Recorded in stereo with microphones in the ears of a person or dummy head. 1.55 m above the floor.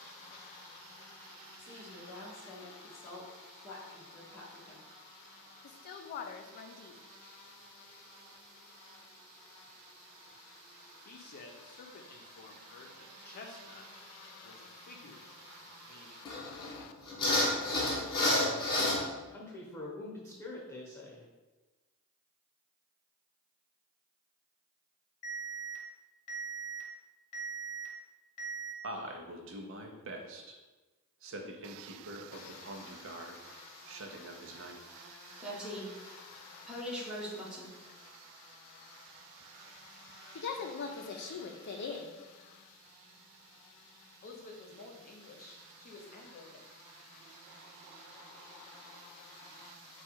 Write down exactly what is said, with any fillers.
Seas were round stomach with salt, black pepper, paprika. The still waters run deep. He said the serpent informed her that chestnut was a figure meaning country for a wounded spirit, they say. I will do my best, said the innkeeper of the Pont du Gard, shutting up his knife. Thirteen. Polish roast mutton. She doesn't look as if she would fit in. Elizabeth was more than English. She was Anglican.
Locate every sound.
1.6 s a woman speaking: 25° left (ahead or behind), 1.3 m
5.6 s a woman speaking: 45° left (ahead or behind), 0.5 m
11.1 s a man speaking: 45° left (ahead or behind), 0.6 m
16.2 s sawing: 40° left (ahead or behind), 1.1 m
19.2 s a man speaking: 10° left (ahead or behind), 1.0 m
25.2 s an alarm: 45° left (ahead or behind), 1.4 m
28.8 s a man speaking: 65° right (ahead or behind), 0.6 m
35.4 s a woman speaking: 5° left (ahead or behind), 1.5 m
40.4 s a woman speaking: 55° left (ahead or behind), 0.6 m
44.2 s a woman speaking: 35° left (ahead or behind), 0.8 m